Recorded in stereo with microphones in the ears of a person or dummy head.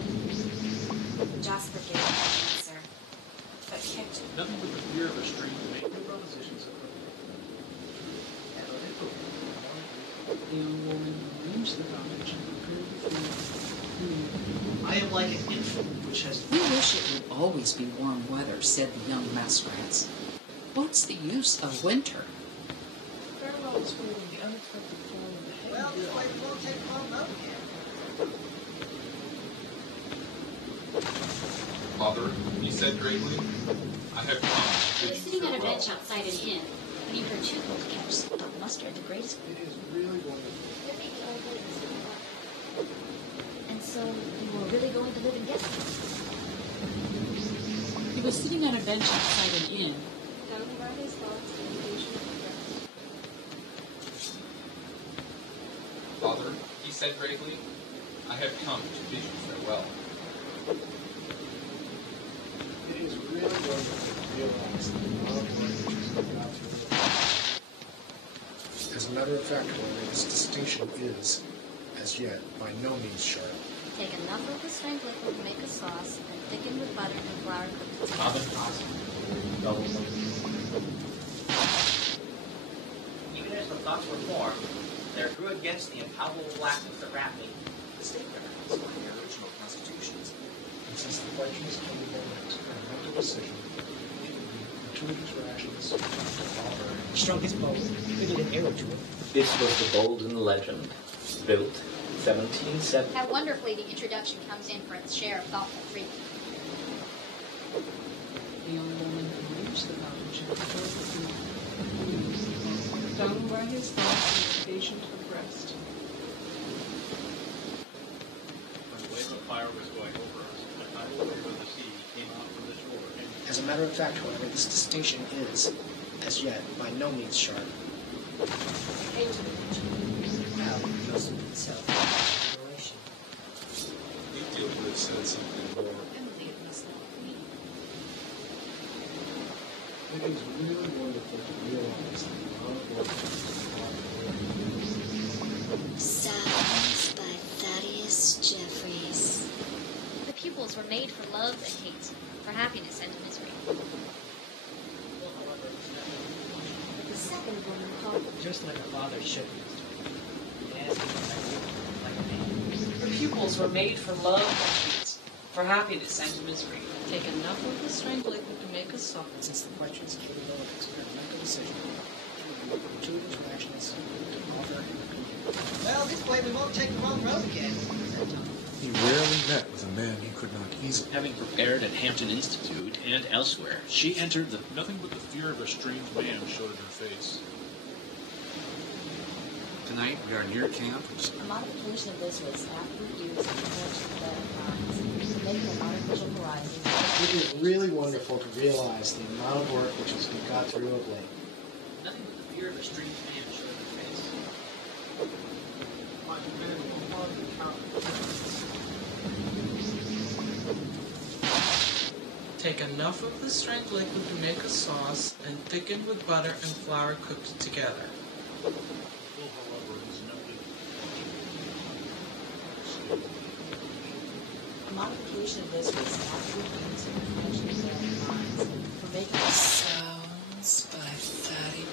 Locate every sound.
1.4 s a woman speaking: 5° right (ahead or behind), 1.9 m
4.3 s a man speaking: 20° left (ahead or behind), 0.8 m
5.9 s a man speaking: 70° left (ahead or behind), 1.4 m
10.5 s a woman speaking: 85° right, 1.6 m
14.8 s a man speaking: 20° right (ahead or behind), 2.5 m
16.5 s a woman speaking: 30° right (ahead or behind), 0.6 m
23.2 s a woman speaking: 75° left (ahead or behind), 0.9 m
25.7 s a man speaking: 70° left (ahead or behind), 1.4 m
32.0 s a man speaking: 15° right (ahead or behind), 2.5 m
35.0 s a woman speaking: 35° left (ahead or behind), 1.9 m
37.7 s a woman speaking: 35° left (ahead or behind), 0.7 m
39.5 s a man speaking: 15° right (ahead or behind), 1.5 m
40.8 s a woman speaking: 15° left (ahead or behind), 1.6 m
43.7 s a woman speaking: 55° left (ahead or behind), 0.8 m
48.2 s a woman speaking: 20° right (ahead or behind), 0.6 m
50.5 s a woman speaking: 40° right (ahead or behind), 2 m
56.2 s a man speaking: 40° left (ahead or behind), 2 m
62.9 s a man speaking: 35° right (ahead or behind), 1.7 m
68.9 s a man speaking: 50° right (ahead or behind), 0.8 m
74.0 s a woman speaking: 10° right (ahead or behind), 0.6 m
78.2 s a man speaking: 30° left (ahead or behind), 2 m
83.3 s a man speaking: 10° right (ahead or behind), 2.5 m
88.0 s a man speaking: 60° left (ahead or behind), 1.2 m
90.9 s a man speaking: centre (ahead or behind), 2.5 m
97.1 s a man speaking: 35° right (ahead or behind), 0.7 m
99.3 s a man speaking: 10° right (ahead or behind), 2 m
103.1 s a woman speaking: 5° right (ahead or behind), 0.7 m
108.6 s a woman speaking: 45° left (ahead or behind), 1.7 m
113.2 s a woman speaking: 40° left (ahead or behind), 1.4 m
118.9 s a man speaking: 15° right (ahead or behind), 1.9 m
123.5 s a man speaking: 35° left (ahead or behind), 0.8 m
129.0 s a man speaking: 50° left (ahead or behind), 2 m
134.3 s a man speaking: 60° right (ahead or behind), 1.0 m
136.1 s a woman speaking: 40° right (ahead or behind), 0.6 m
140.1 s a man speaking: 35° left (ahead or behind), 1.5 m
146.0 s a woman speaking: 25° left (ahead or behind), 0.7 m
150.3 s a woman speaking: 50° left (ahead or behind), 0.7 m
155.2 s a man speaking: 40° right (ahead or behind), 1.9 m
157.0 s a woman speaking: 15° right (ahead or behind), 1.8 m
158.4 s a man speaking: 35° left (ahead or behind), 1.2 m
163.0 s a woman speaking: centre (ahead or behind), 2.5 m
167.1 s a woman speaking: 40° left (ahead or behind), 0.8 m
169.3 s a man speaking: 75° right (ahead or behind), 0.7 m
175.8 s a man speaking: 40° right (ahead or behind), 0.8 m
178.8 s a man speaking: 20° left (ahead or behind), 0.5 m
181.1 s a man speaking: 35° left (ahead or behind), 0.7 m
184.7 s a man speaking: 30° left (ahead or behind), 0.5 m
189.9 s a man speaking: 80° right, 0.5 m
191.4 s a woman speaking: 20° left (ahead or behind), 0.9 m
197.2 s a man speaking: 20° left (ahead or behind), 1.1 m
202.0 s a man speaking: 80° right, 0.9 m
206.2 s a man speaking: 45° right (ahead or behind), 1.5 m
212.6 s a woman speaking: 55° right (ahead or behind), 1.0 m
219.3 s a man speaking: 35° right (ahead or behind), 1.3 m
224.9 s a woman speaking: 30° left (ahead or behind), 1.5 m
229.5 s a woman speaking: 50° right (ahead or behind), 1.9 m